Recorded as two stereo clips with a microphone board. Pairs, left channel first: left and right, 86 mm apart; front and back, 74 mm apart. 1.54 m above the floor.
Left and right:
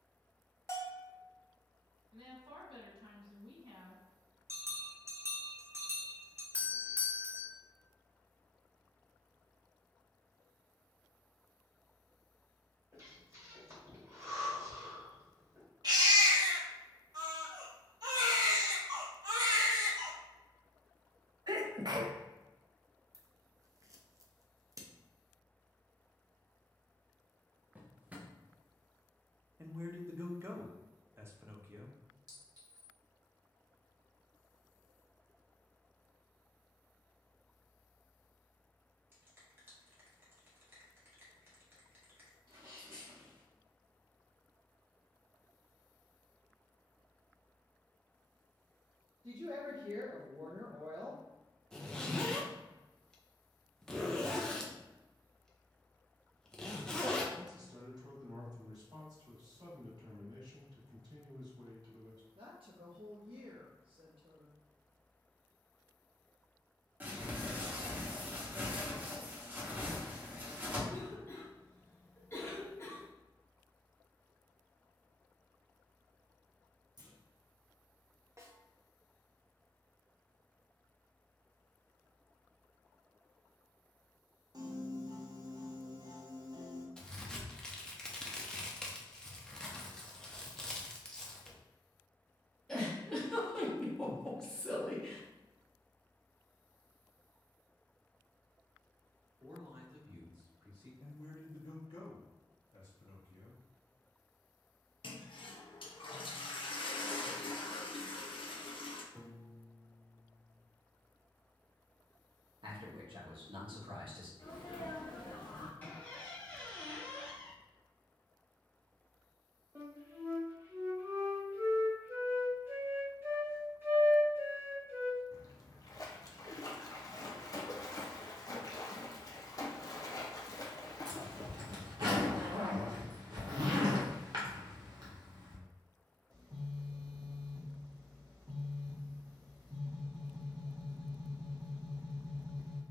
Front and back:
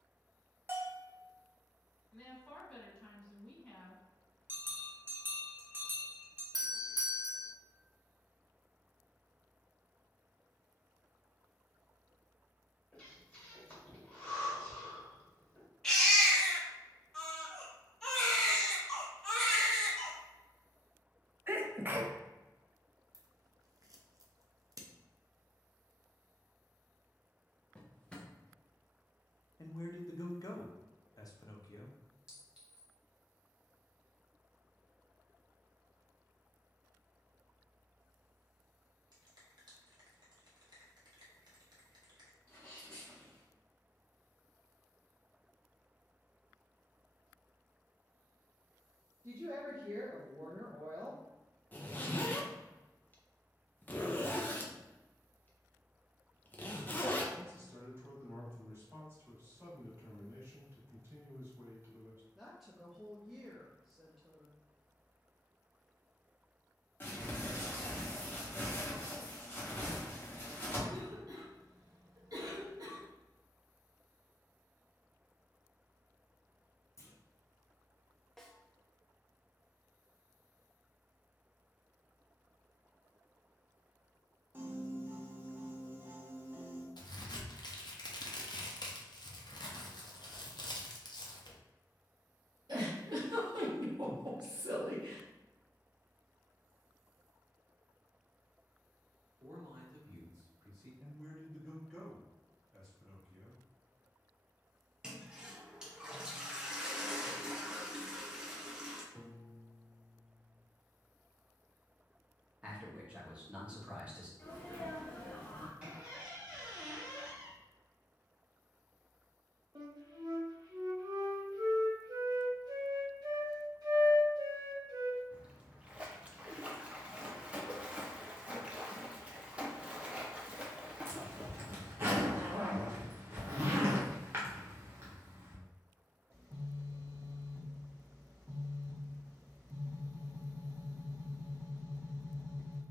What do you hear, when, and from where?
0.7 s a bell: 135° left, 0.6 m
2.1 s a woman speaking: 80° right, 1.8 m
4.5 s a bell: 130° right, 0.7 m
6.5 s a doorbell: 155° right, 0.6 m
12.9 s breathing: 65° right, 1.6 m
15.8 s a baby crying: 80° right, 1.0 m
21.5 s a sneeze: 120° right, 0.5 m
23.1 s scissors: 140° right, 0.5 m
27.8 s a drawer: 50° right, 0.6 m
29.6 s a man speaking: 30° right, 0.6 m
32.3 s a clink: 105° right, 1.2 m
39.1 s a finger snap: 155° right, 1.1 m
42.5 s a sneeze: 65° right, 0.9 m
49.2 s a woman speaking: 135° right, 1.2 m
51.7 s a zipper: 20° left, 0.5 m
57.4 s a man speaking: 125° right, 1.8 m
62.4 s a woman speaking: 90° right, 0.6 m
67.0 s crumpling: 40° right, 1.0 m
70.9 s a cough: 150° left, 0.9 m
77.0 s a clunk: 50° right, 0.8 m
78.4 s a snare drum: 80° right, 0.6 m
84.5 s a piano: 120° right, 0.5 m
87.0 s a crack: 10° left, 0.6 m
92.7 s a giggle: 175° left, 1.1 m
99.4 s a man speaking: 140° right, 1.8 m
101.0 s a man speaking: 90° left, 0.8 m
105.0 s a toilet flushing: 100° left, 0.6 m
109.1 s a piano: 125° right, 1.9 m
112.6 s a man speaking: 105° right, 1.1 m
114.4 s a sneeze: 65° left, 1.0 m
115.8 s a squeak: 130° left, 1.3 m
119.8 s a flute: 155° right, 0.7 m
125.3 s a splash: 115° left, 0.5 m
131.1 s a zipper: 125° right, 1.1 m
136.3 s a phone buzzing: 130° right, 1.4 m